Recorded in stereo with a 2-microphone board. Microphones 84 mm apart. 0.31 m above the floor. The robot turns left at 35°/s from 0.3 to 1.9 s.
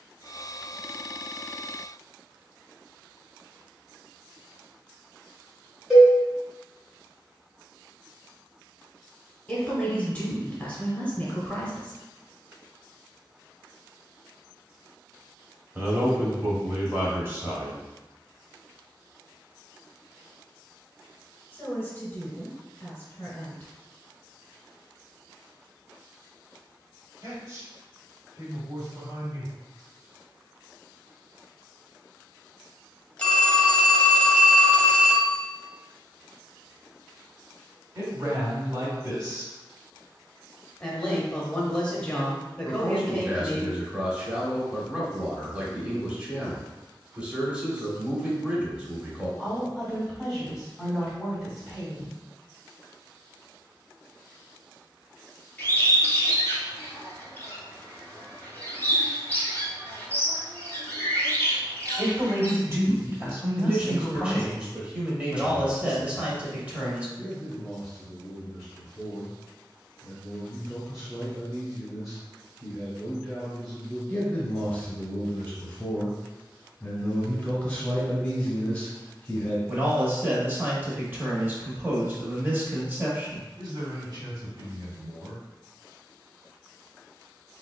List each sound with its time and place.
5.9 s a cowbell: 10° right (ahead or behind), 1.7 m
9.5 s a woman speaking: 15° left (ahead or behind), 1.2 m
15.8 s a man speaking: 30° right (ahead or behind), 1.1 m
21.5 s a woman speaking: 25° left (ahead or behind), 1.1 m
27.2 s a man speaking: 30° right (ahead or behind), 1.7 m
33.2 s a phone ringing: 15° left (ahead or behind), 0.8 m
38.0 s a man speaking: 45° right (ahead or behind), 1.7 m
40.8 s a man speaking: 15° left (ahead or behind), 1.0 m
42.6 s a man speaking: 15° right (ahead or behind), 1.0 m
49.4 s a woman speaking: 5° right (ahead or behind), 2.0 m
55.6 s a bird: 20° left (ahead or behind), 1.5 m
62.0 s a woman speaking: 35° right (ahead or behind), 1.7 m
63.6 s a man speaking: 10° right (ahead or behind), 1.1 m
65.3 s a man speaking: 15° right (ahead or behind), 1.0 m
67.2 s a man speaking: centre (ahead or behind), 1.8 m
74.1 s a man speaking: 20° left (ahead or behind), 1.1 m
79.7 s a man speaking: 25° right (ahead or behind), 1.0 m
83.6 s a man speaking: 55° right (ahead or behind), 1.4 m